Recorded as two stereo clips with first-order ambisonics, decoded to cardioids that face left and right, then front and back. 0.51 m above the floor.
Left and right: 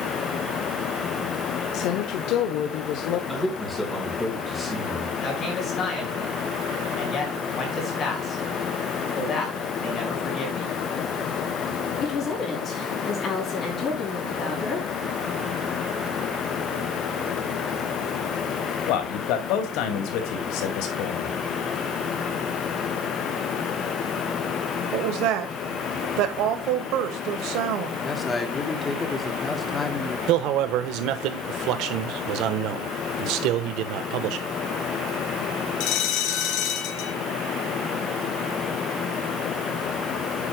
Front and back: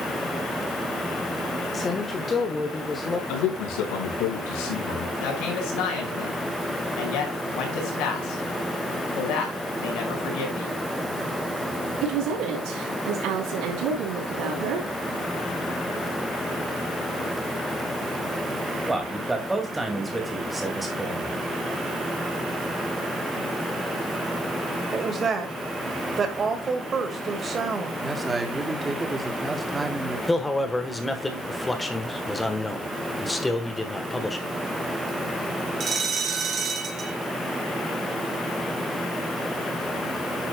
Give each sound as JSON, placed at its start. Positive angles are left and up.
{"t": 1.7, "sound": "a woman speaking", "azimuth_deg": 70, "distance_m": 1.1}
{"t": 3.3, "sound": "a man speaking", "azimuth_deg": 5, "distance_m": 4.5}
{"t": 5.2, "sound": "a man speaking", "azimuth_deg": 30, "distance_m": 5.5}
{"t": 12.0, "sound": "a woman speaking", "azimuth_deg": 150, "distance_m": 5.0}
{"t": 18.9, "sound": "a man speaking", "azimuth_deg": 100, "distance_m": 2.5}
{"t": 24.9, "sound": "a woman speaking", "azimuth_deg": -115, "distance_m": 2.0}
{"t": 28.0, "sound": "a man speaking", "azimuth_deg": 130, "distance_m": 1.2}
{"t": 30.3, "sound": "a man speaking", "azimuth_deg": -80, "distance_m": 1.4}
{"t": 35.8, "sound": "a bell", "azimuth_deg": 115, "distance_m": 2.0}